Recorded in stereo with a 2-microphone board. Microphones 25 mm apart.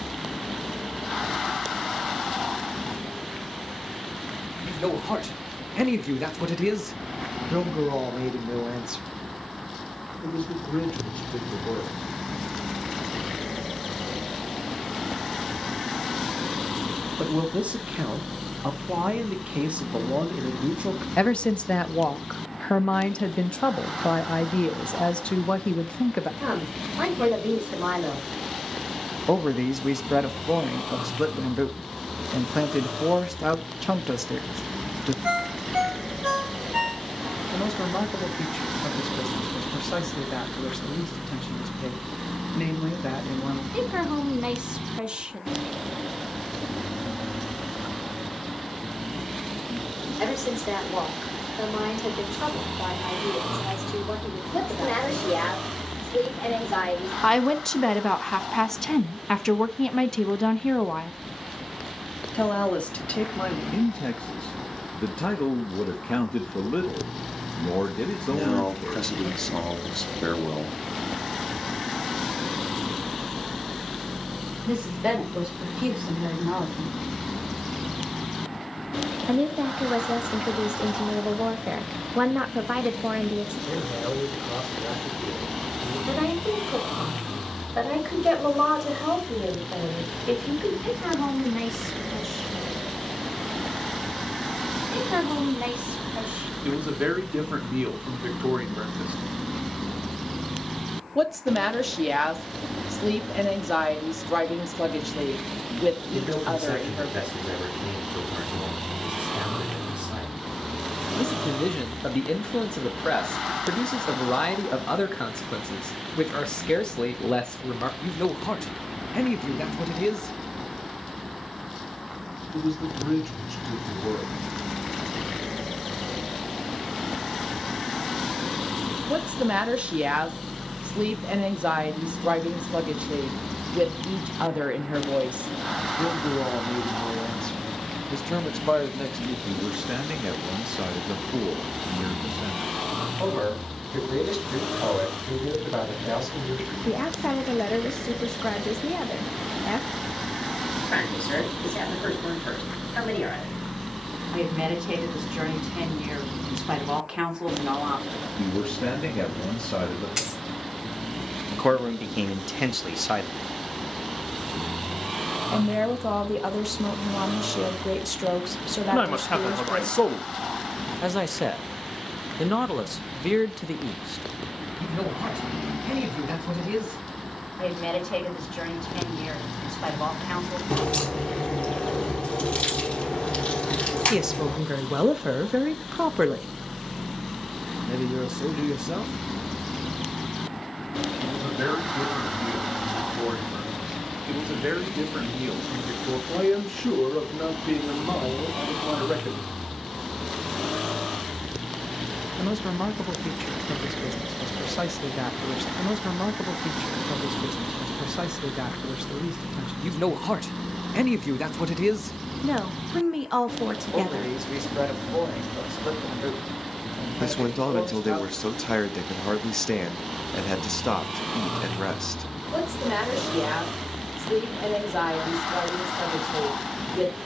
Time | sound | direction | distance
4.6 | a man speaking | 15° right (ahead or behind) | 1.9 m
7.5 | a man speaking | 35° right (ahead or behind) | 1.1 m
10.2 | a man speaking | 75° left (ahead or behind) | 2.5 m
17.2 | a man speaking | 70° right (ahead or behind) | 0.9 m
21.2 | a woman speaking | 55° left (ahead or behind) | 0.6 m
26.4 | a woman speaking | 60° right (ahead or behind) | 1.6 m
29.3 | a man speaking | 15° right (ahead or behind) | 0.5 m
35.2 | a ringtone | 50° right (ahead or behind) | 3.5 m
37.5 | a man speaking | 15° left (ahead or behind) | 1.5 m
43.7 | a woman speaking | 45° right (ahead or behind) | 1.0 m
50.2 | a woman speaking | 10° right (ahead or behind) | 4 m
54.5 | a woman speaking | 50° left (ahead or behind) | 3 m
57.2 | a woman speaking | 20° left (ahead or behind) | 0.5 m
62.3 | a woman speaking | 65° left (ahead or behind) | 1.5 m
63.7 | a man speaking | 50° left (ahead or behind) | 0.7 m
68.3 | a man speaking | 20° left (ahead or behind) | 1.1 m
74.7 | a woman speaking | 50° right (ahead or behind) | 3.5 m
79.3 | a woman speaking | 50° right (ahead or behind) | 1.0 m
83.7 | a man speaking | 35° left (ahead or behind) | 2.5 m
86.1 | a woman speaking | 15° right (ahead or behind) | 3.5 m
90.8 | a woman speaking | centre (ahead or behind) | 4 m
94.9 | a woman speaking | 70° right (ahead or behind) | 1.9 m
96.7 | a man speaking | 75° right (ahead or behind) | 1.3 m
101.2 | a woman speaking | centre (ahead or behind) | 1.2 m
106.1 | a man speaking | 50° right (ahead or behind) | 2.5 m
111.2 | a man speaking | 40° left (ahead or behind) | 0.7 m
118.0 | a man speaking | 25° left (ahead or behind) | 0.9 m
122.5 | a man speaking | 5° right (ahead or behind) | 2 m
129.1 | a woman speaking | 60° right (ahead or behind) | 0.8 m
136.0 | a man speaking | 30° left (ahead or behind) | 1.0 m
138.1 | a man speaking | 25° left (ahead or behind) | 0.9 m
139.4 | a man speaking | 35° right (ahead or behind) | 0.7 m
143.2 | a man speaking | centre (ahead or behind) | 4 m
146.8 | a woman speaking | 25° left (ahead or behind) | 0.6 m
150.9 | a man speaking | 60° left (ahead or behind) | 3.5 m
154.3 | a woman speaking | 35° right (ahead or behind) | 2 m
158.4 | a man speaking | 40° left (ahead or behind) | 1.4 m
160.2 | a dropped coin | 20° right (ahead or behind) | 2 m
161.5 | a man speaking | 10° right (ahead or behind) | 0.7 m
165.5 | a woman speaking | 10° right (ahead or behind) | 0.9 m
168.9 | a man speaking | 45° left (ahead or behind) | 0.7 m
171.0 | a man speaking | 5° right (ahead or behind) | 0.5 m
174.8 | a man speaking | 50° right (ahead or behind) | 4 m
177.6 | a woman speaking | 30° left (ahead or behind) | 3 m
180.7 | a crack | 55° left (ahead or behind) | 3 m
184.1 | a woman speaking | 25° right (ahead or behind) | 0.7 m
187.9 | a man speaking | 30° right (ahead or behind) | 0.7 m
191.2 | a man speaking | 30° right (ahead or behind) | 4 m
194.3 | a man speaking | 55° right (ahead or behind) | 1.4 m
196.3 | a man speaking | 10° left (ahead or behind) | 1.5 m
202.4 | a man speaking | centre (ahead or behind) | 0.6 m
205.8 | a man speaking | 30° right (ahead or behind) | 0.6 m
209.8 | a man speaking | centre (ahead or behind) | 0.5 m
212.4 | a woman speaking | 20° right (ahead or behind) | 0.8 m
213.9 | a man speaking | 30° right (ahead or behind) | 1.5 m
217.2 | a man speaking | 20° left (ahead or behind) | 0.5 m
222.5 | a woman speaking | 5° right (ahead or behind) | 3 m